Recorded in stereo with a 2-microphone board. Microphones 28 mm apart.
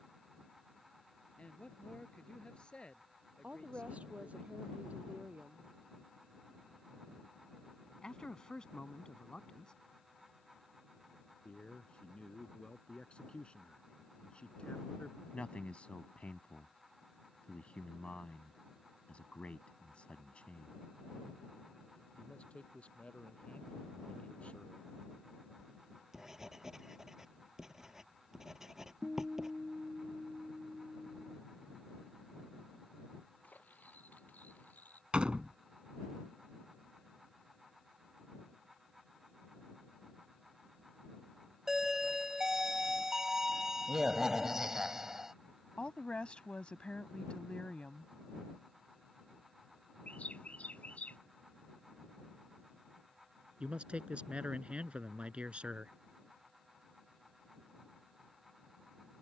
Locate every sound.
1.4 s a man speaking: 40° left (ahead or behind)
3.4 s a woman speaking: 50° right (ahead or behind)
8.0 s a man speaking: 35° left (ahead or behind)
11.4 s a man speaking: 35° left (ahead or behind)
15.3 s a man speaking: 50° left (ahead or behind)
22.2 s a man speaking: 40° left (ahead or behind)
25.6 s writing: 10° right (ahead or behind)
29.0 s a guitar: 15° left (ahead or behind)
33.4 s cutlery clinking: 85° left
35.1 s a door slam: 35° right (ahead or behind)
41.7 s a doorbell: 20° right (ahead or behind)
45.8 s a woman speaking: 40° left (ahead or behind)
50.1 s a bird: 50° left (ahead or behind)
53.6 s a man speaking: 50° right (ahead or behind)